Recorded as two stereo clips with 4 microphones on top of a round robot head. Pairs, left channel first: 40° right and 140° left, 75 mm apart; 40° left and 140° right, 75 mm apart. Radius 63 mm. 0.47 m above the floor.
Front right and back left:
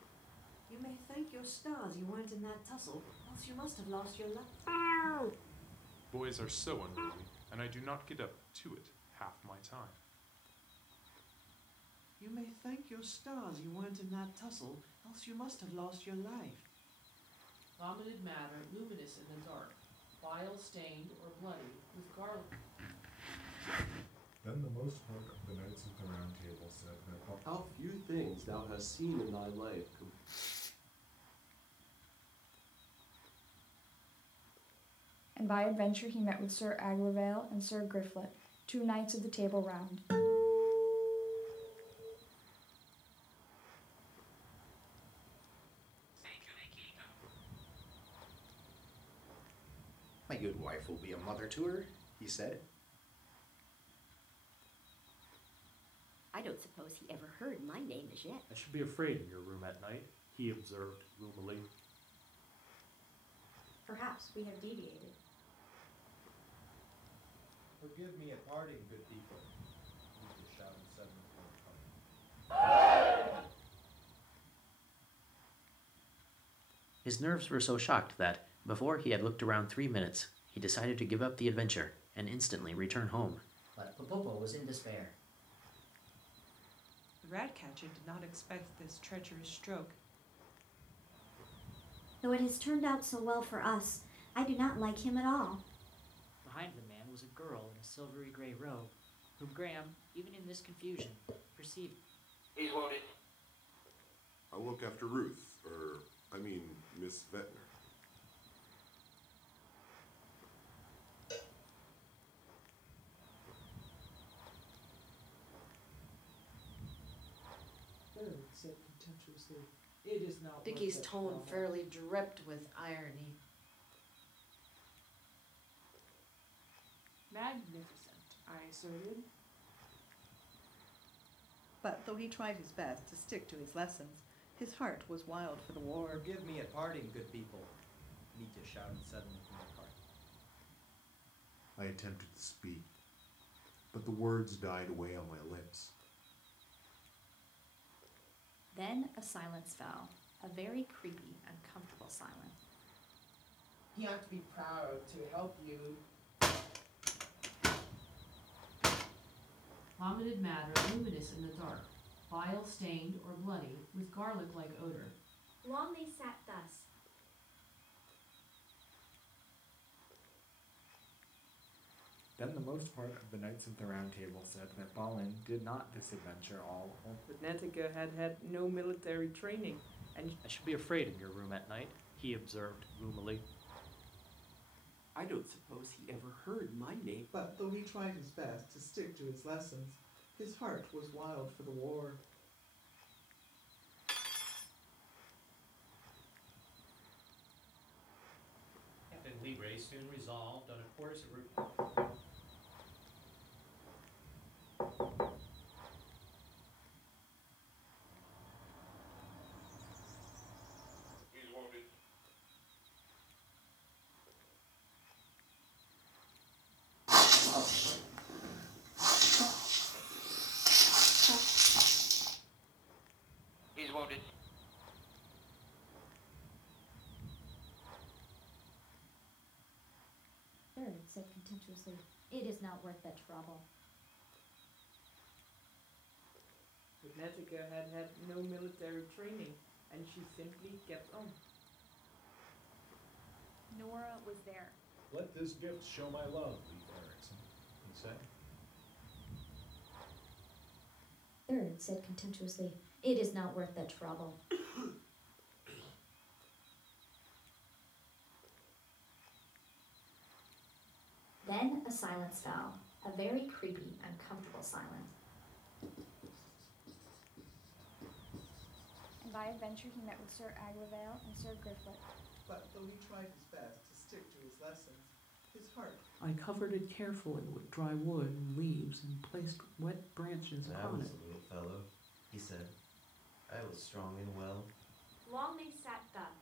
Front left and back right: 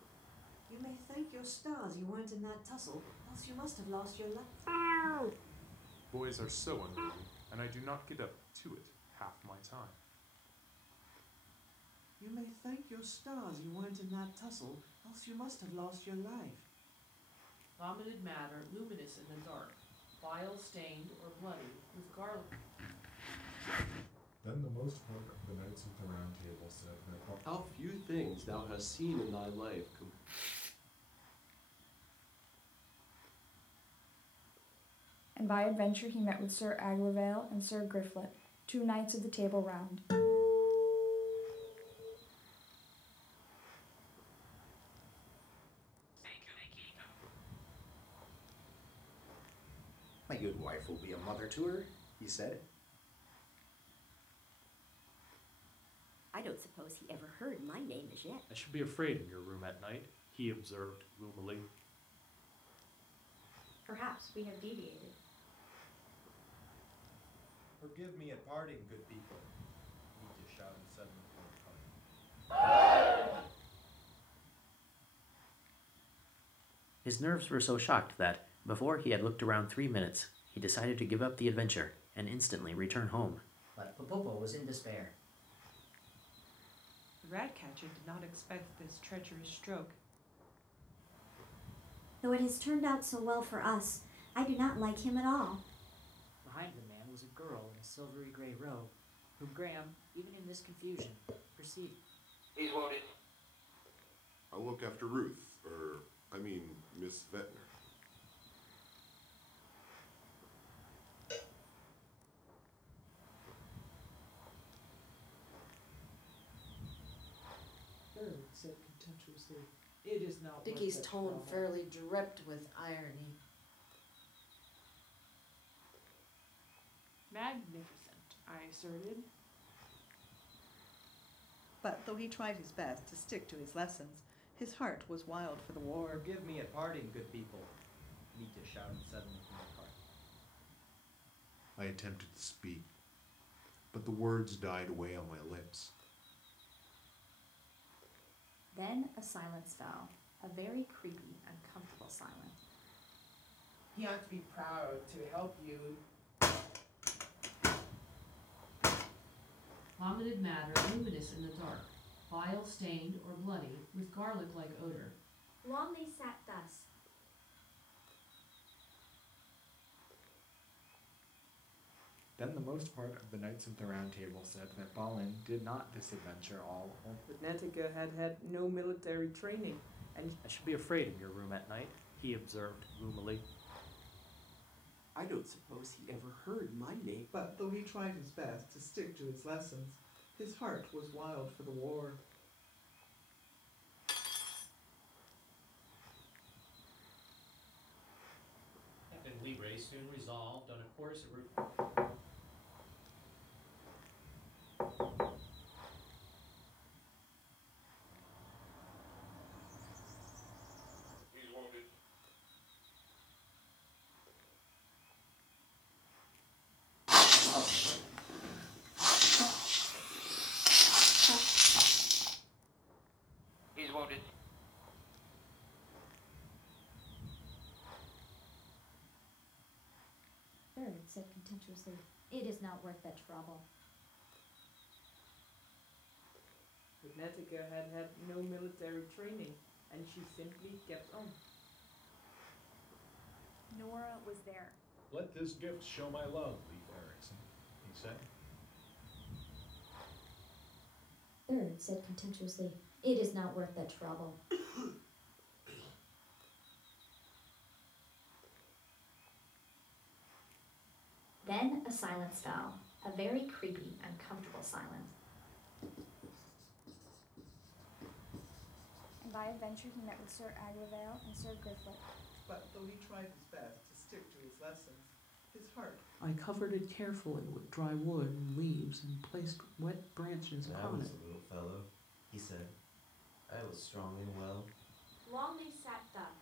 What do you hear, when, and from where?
0.7 s a man speaking: 100° right, 1.4 m
4.5 s a cat meowing: 90° right, 0.5 m
6.1 s a man speaking: 145° right, 0.9 m
12.2 s a man speaking: 145° right, 1.1 m
17.8 s a woman speaking: 155° left, 2.5 m
22.5 s a crack: 90° left, 0.7 m
24.4 s a man speaking: 40° left, 2.5 m
27.4 s a man speaking: 130° left, 1.1 m
30.3 s tearing paper: 70° right, 0.7 m
35.4 s a woman speaking: 10° left, 1.0 m
40.1 s a guitar: 70° left, 1.2 m
46.2 s whispering: 80° left, 1.1 m
50.3 s a man speaking: 40° left, 1.2 m
56.3 s a woman speaking: 170° right, 0.8 m
58.5 s a man speaking: 130° left, 0.9 m
63.9 s a woman speaking: 80° right, 1.4 m
67.8 s a man speaking: 125° left, 2 m
72.5 s a shout: 170° right, 3 m
77.0 s a man speaking: 20° left, 0.7 m
83.8 s a man speaking: 170° left, 2 m
87.2 s a woman speaking: 150° right, 1.1 m
92.2 s a woman speaking: 100° right, 0.9 m
96.5 s a man speaking: 115° right, 1.0 m
101.0 s tapping: 55° right, 0.8 m
102.6 s a man speaking: 100° right, 1.5 m
104.5 s a man speaking: 85° right, 1.1 m
111.3 s a cowbell: 30° right, 1.8 m
118.2 s a woman speaking: 35° right, 1.5 m
120.7 s a woman speaking: 65° left, 1.5 m
127.3 s a woman speaking: 150° left, 1.1 m
131.8 s a woman speaking: 95° left, 0.8 m
136.1 s a man speaking: 115° right, 1.2 m
141.8 s a man speaking: 60° right, 1.1 m
148.7 s a woman speaking: 135° right, 1.1 m
153.9 s a woman speaking: 155° left, 3 m
156.4 s a door slam: 40° left, 0.8 m
160.0 s a woman speaking: 150° right, 3.5 m
165.6 s a woman speaking: 85° left, 1.9 m
172.4 s a man speaking: 80° right, 1.0 m
177.3 s a woman speaking: 165° right, 0.9 m
180.4 s a man speaking: 35° left, 0.8 m
185.2 s a woman speaking: 160° right, 1.0 m
187.3 s a woman speaking: 165° left, 1.4 m
194.1 s cutlery clinking: 35° left, 0.7 m
199.1 s a man speaking: 155° right, 3 m
201.6 s knocking: 40° right, 1.0 m
208.0 s a bird: 175° left, 2.5 m
211.3 s a man speaking: 140° right, 2.5 m
217.1 s breathing: 135° left, 1.1 m
223.8 s a man speaking: 120° right, 0.7 m
230.8 s a woman speaking: 5° right, 1.0 m
237.0 s a woman speaking: 80° left, 1.1 m
243.7 s a woman speaking: 75° left, 1.0 m
245.1 s a man speaking: 115° left, 2 m
251.5 s a woman speaking: 120° right, 2 m
254.5 s a cough: 155° right, 1.9 m
261.4 s a woman speaking: 70° right, 2.5 m
265.8 s writing: 15° right, 1.6 m
269.2 s a woman speaking: 25° left, 0.9 m
272.5 s a woman speaking: 155° left, 2.5 m
276.2 s a woman speaking: 5° left, 1.2 m
280.6 s a man speaking: 40° left, 2.5 m
285.3 s a woman speaking: 150° right, 1.9 m